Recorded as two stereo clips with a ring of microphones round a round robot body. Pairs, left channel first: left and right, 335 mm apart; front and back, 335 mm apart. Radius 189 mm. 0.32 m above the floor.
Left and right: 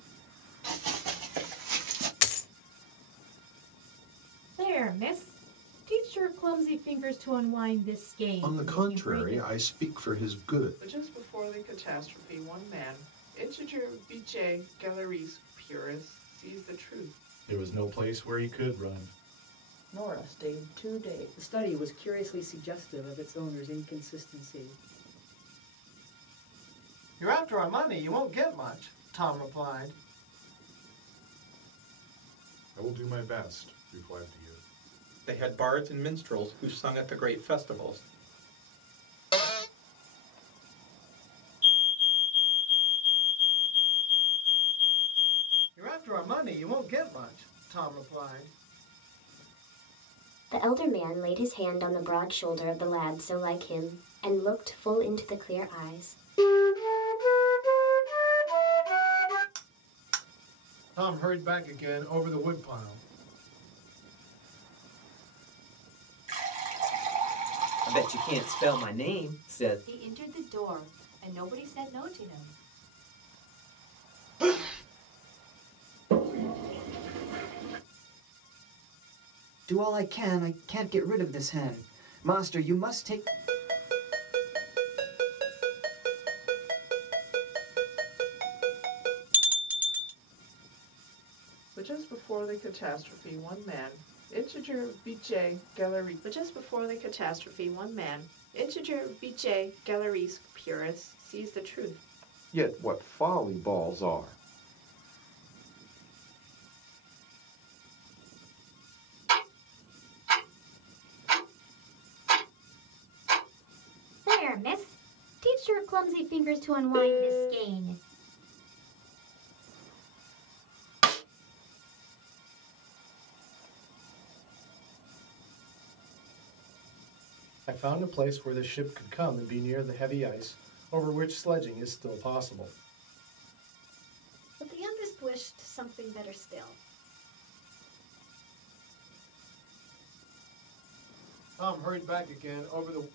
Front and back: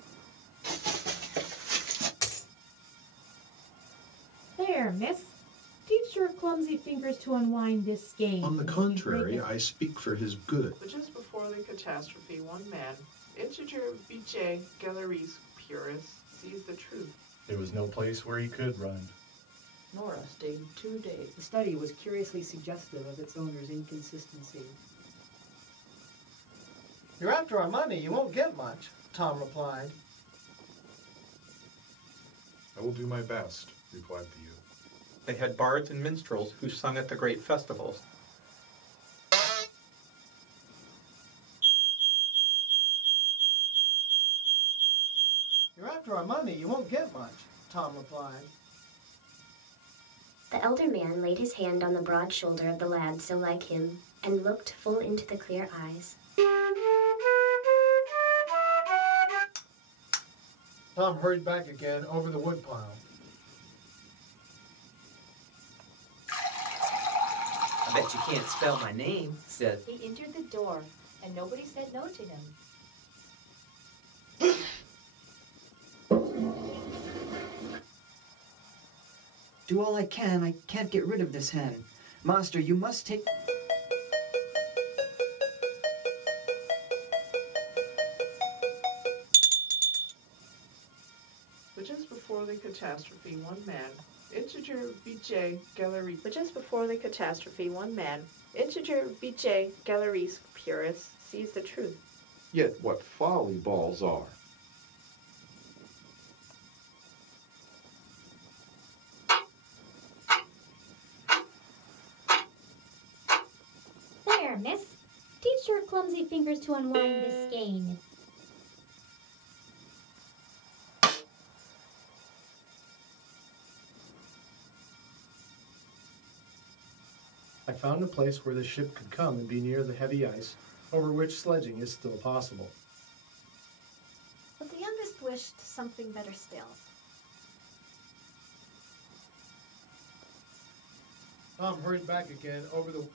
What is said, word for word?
There, miss. Teach your clumsy fingers to unwind this skein. On the contrary, I speak for his good. But just before the catastrophe, one man, integer Vice Galeries purist, sees the truth. There was no place where he could run. Nora stayed two days. The study was curiously suggestive of its owner's inconsistency. You're after our money, you won't get much, Tom replied. I will do my best, replied the youth. They had bards and minstrels who sung at the great festivals. You're after our money, you won't get much, Tom replied. The elder man laid his hand on the broad shoulder of the lad so like him, and looked full into the clear eyes. Tom hurried back again over the woodpile. I bet you can't spell my name, said. He entered the door, and nobody said no to him. Do all I can. I can't get rid of this hen. Master, you must take... But just before the catastrophe, one man, integer Vice Galeries. But just before the catastrophe, one man, integer Vice Galeries purist, sees the truth. Yet what folly balls are. There, miss. Teach your clumsy fingers to unwind this skein. I found a place where the ship could come and be near the heavy ice, over which sledging is still possible. But the youngest wished something better still. Tom hurried back again over the...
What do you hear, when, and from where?
0.6 s running footsteps: 115° right, 1.6 m; by 2.1 s 135° right, 1.0 m
2.2 s a dropped coin: 80° left, 0.6 m
4.6 s a woman speaking: 65° right, 1.5 m
8.4 s a man speaking: 35° right, 1.4 m
10.8 s a woman speaking: 110° right, 2 m
17.5 s a man speaking: 100° right, 2 m
19.9 s a woman speaking: 165° left, 1.3 m
21.4 s a man speaking: 100° left, 1.1 m
27.2 s a man speaking: 75° right, 1.9 m
32.8 s a man speaking: 90° right, 1.1 m
35.3 s a man speaking: 95° right, 1.4 m
39.3 s a cupboard door: 165° left, 0.6 m
41.6 s a fire alarm: 140° right, 2.0 m
45.8 s a man speaking: 70° right, 1.9 m
50.5 s a woman speaking: 160° left, 1.3 m
56.4 s a flute: 165° left, 0.7 m
59.5 s cutlery clinking: 50° right, 0.5 m
61.0 s a man speaking: 70° right, 2 m
66.3 s a running tap: 30° right, 0.9 m
67.9 s a man speaking: 150° left, 1.1 m
69.9 s a woman speaking: 100° right, 2.5 m
74.4 s a sneeze: 175° right, 0.9 m
76.1 s a toilet flushing: 100° right, 0.7 m
79.7 s a man speaking: 155° right, 1.4 m
83.3 s a ringtone: 55° right, 0.8 m
89.3 s a bell: 170° right, 1.2 m
91.8 s a woman speaking: 160° left, 1.2 m
96.2 s a woman speaking: 95° right, 1.1 m
102.5 s a man speaking: 165° left, 0.9 m
109.3 s ticking: 80° right, 2 m
114.3 s a woman speaking: 110° right, 2 m
116.9 s a piano: 170° left, 0.7 m
121.0 s a snare drum: 125° right, 2 m
127.7 s a man speaking: 150° right, 1.5 m
134.6 s a woman speaking: 70° right, 1.3 m
141.6 s a man speaking: 120° right, 1.7 m